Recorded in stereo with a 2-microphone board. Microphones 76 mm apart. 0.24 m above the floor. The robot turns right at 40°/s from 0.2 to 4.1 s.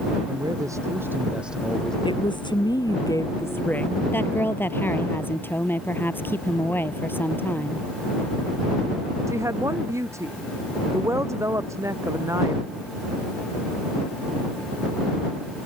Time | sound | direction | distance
0.3 | a man speaking | 60° right | ?
2.0 | a woman speaking | 90° left | ?
4.1 | a woman speaking | 25° left (ahead or behind) | ?
9.3 | a woman speaking | 40° right (ahead or behind) | ?